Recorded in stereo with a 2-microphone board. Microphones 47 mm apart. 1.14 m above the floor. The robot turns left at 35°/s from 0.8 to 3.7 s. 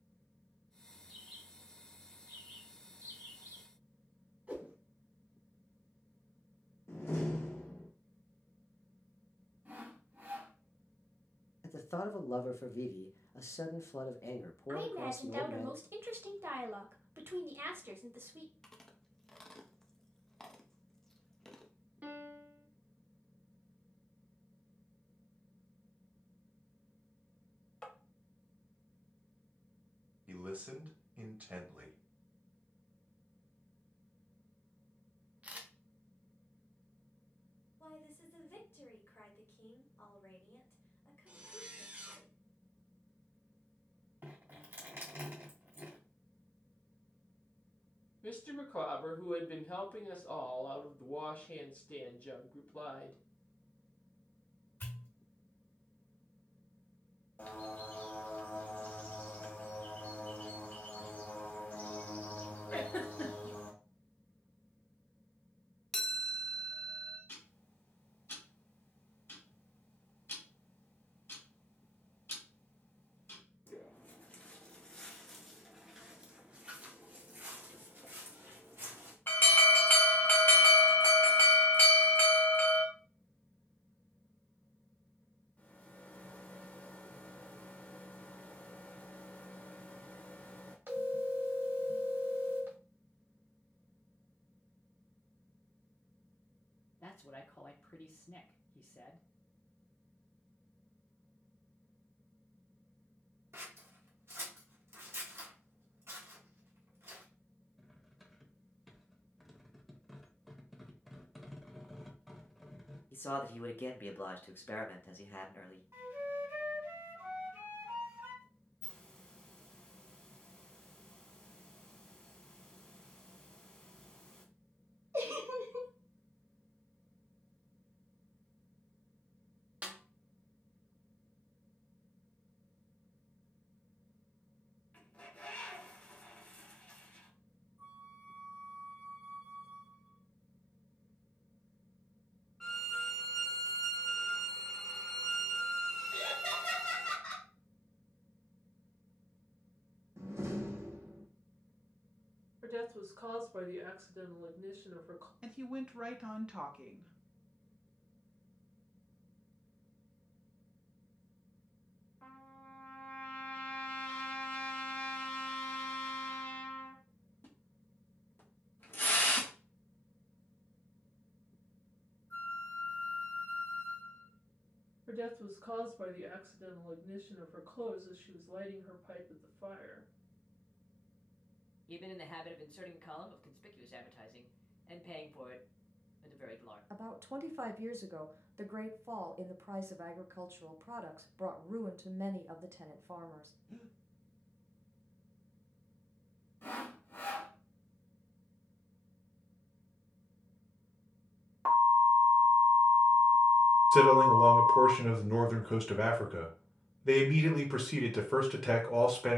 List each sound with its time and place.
1.1 s a bird: 5° left (ahead or behind), 1.8 m; by 3.6 s 85° right, 1.8 m
4.5 s a whoosh: 30° right (ahead or behind), 1.4 m
6.9 s a door slam: 65° left (ahead or behind), 0.8 m
9.7 s sawing: 40° right (ahead or behind), 1.2 m
11.6 s a man speaking: 85° left, 0.6 m
14.7 s a woman speaking: 55° right (ahead or behind), 0.8 m
18.6 s chewing: 10° left (ahead or behind), 0.5 m
22.0 s a piano: 35° right (ahead or behind), 0.7 m
27.8 s tapping: 15° left (ahead or behind), 0.8 m
30.3 s a man speaking: 30° right (ahead or behind), 1.3 m
35.4 s a camera shutter: 30° right (ahead or behind), 0.6 m
37.8 s a woman speaking: 65° left (ahead or behind), 1.4 m
41.3 s a zipper: 35° right (ahead or behind), 0.6 m
44.2 s dripping: 55° right (ahead or behind), 2 m
48.2 s a woman speaking: 40° left (ahead or behind), 1.2 m
54.8 s a pop: 45° left (ahead or behind), 1.5 m
57.4 s a bird: 40° left (ahead or behind), 1.1 m
62.7 s a giggle: 30° left (ahead or behind), 0.9 m
65.9 s a chime: 10° left (ahead or behind), 0.8 m
67.3 s ticking: 55° left (ahead or behind), 1.5 m
73.7 s footsteps: 45° left (ahead or behind), 1.4 m; by 79.2 s 60° right (ahead or behind), 2 m
79.3 s an alarm: 50° left (ahead or behind), 0.9 m
85.6 s a rattle: 35° left (ahead or behind), 0.7 m
90.9 s a phone ringing: 55° right (ahead or behind), 2.0 m
97.0 s a man speaking: 55° left (ahead or behind), 0.6 m
103.5 s scissors: 65° right (ahead or behind), 1.2 m
107.8 s cutlery clinking: centre (ahead or behind), 0.6 m
113.1 s a man speaking: 50° left (ahead or behind), 0.7 m
115.9 s a flute: 70° right (ahead or behind), 1.9 m
118.8 s a hiss: 20° left (ahead or behind), 1.0 m
125.1 s a giggle: 65° right (ahead or behind), 0.9 m
129.8 s a snare drum: 30° right (ahead or behind), 0.7 m
134.9 s a bird: 30° left (ahead or behind), 0.9 m
137.8 s a flute: 55° right (ahead or behind), 1.4 m
142.6 s a violin: 5° left (ahead or behind), 0.7 m
146.1 s laughter: 35° left (ahead or behind), 1.0 m
150.2 s a door slam: 70° right (ahead or behind), 0.6 m
152.6 s a woman speaking: 65° right (ahead or behind), 1.1 m
155.4 s a woman speaking: 20° right (ahead or behind), 0.6 m
162.2 s a trumpet: 40° left (ahead or behind), 1.3 m
167.4 s a splash: 50° left (ahead or behind), 0.9 m
172.3 s a flute: 75° left (ahead or behind), 1.3 m
175.1 s a woman speaking: 50° right (ahead or behind), 1.0 m
181.9 s a man speaking: 20° left (ahead or behind), 0.9 m
186.9 s a woman speaking: 65° right (ahead or behind), 0.6 m
193.7 s breathing: 5° left (ahead or behind), 1.0 m
196.6 s sawing: 55° left (ahead or behind), 1.3 m
201.7 s an alarm: 50° right (ahead or behind), 1.4 m
203.9 s a man speaking: 5° right (ahead or behind), 0.9 m